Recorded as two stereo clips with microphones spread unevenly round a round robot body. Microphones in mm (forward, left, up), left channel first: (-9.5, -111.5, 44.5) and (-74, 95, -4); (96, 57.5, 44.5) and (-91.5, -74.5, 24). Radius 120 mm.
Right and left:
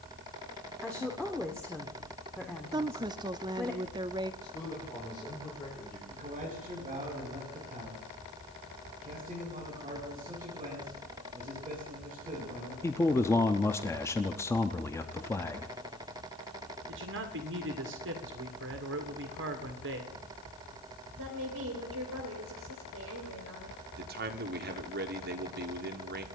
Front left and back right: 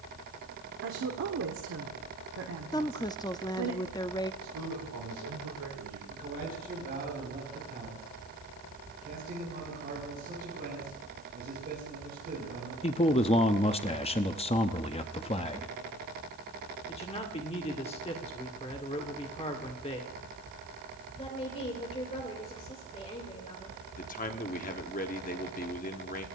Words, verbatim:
I shall always tell you, her aunt Some answered. crystals When landed it... with their rakes. Through upon this imperfect being. Coadjutor bowed and left the palace, casting upon the cardinal such a glance as is best understood by the... He pulled his long mustache and looked somberly at the flag. It should not be kneaded as stiff as wheat bread, or it will be hard when baked. That may be, but your brother is excessively angry about it. The time that we have it ready, they will be within range.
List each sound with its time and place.
0.8 s a woman speaking: 165° right, 1.6 m
2.7 s a woman speaking: 105° left, 0.7 m
4.4 s a man speaking: 145° right, 6.5 m
6.1 s a man speaking: 165° left, 6 m
12.8 s a man speaking: 20° left, 0.7 m
16.9 s a man speaking: 100° left, 1.7 m
21.2 s a woman speaking: 100° left, 3 m
24.0 s a man speaking: 90° left, 1.4 m